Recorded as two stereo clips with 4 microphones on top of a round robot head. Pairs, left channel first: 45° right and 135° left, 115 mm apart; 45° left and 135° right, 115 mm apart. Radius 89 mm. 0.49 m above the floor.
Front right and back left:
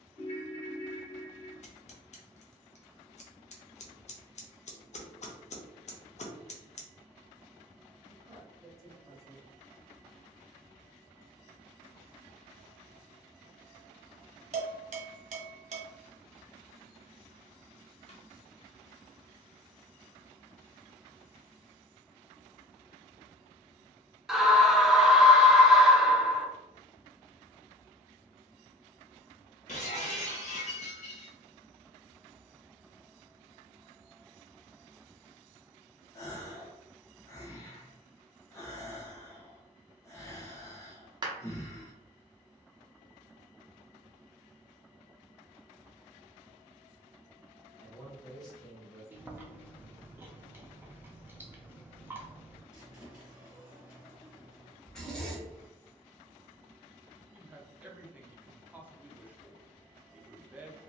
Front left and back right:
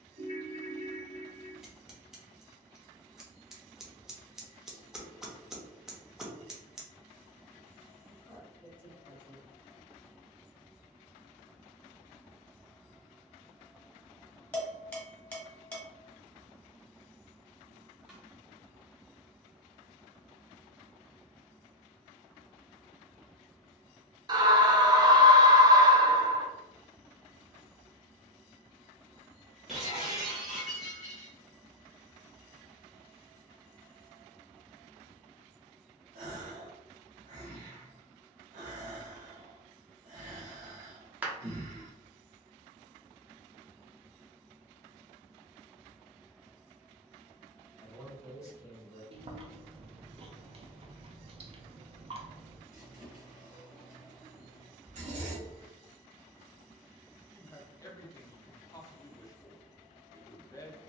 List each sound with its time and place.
0.2 s a ringtone: 5° right, 1.2 m
1.6 s scissors: 50° right, 0.8 m
8.0 s a woman speaking: 110° left, 1.4 m
14.5 s dishes clattering: 120° left, 1.2 m
18.1 s a snare drum: 50° right, 0.9 m
24.3 s a scream: 140° right, 0.8 m
29.7 s breaking glass: 50° right, 0.6 m
36.1 s a gasp: 110° right, 0.8 m
41.2 s a clap: 155° left, 0.9 m
47.8 s a man speaking: 5° right, 1.5 m
49.1 s chewing: 155° right, 0.7 m
52.7 s a squeak: 145° right, 1.9 m
54.8 s a zipper: 130° right, 1.0 m
57.3 s a man speaking: 70° left, 0.7 m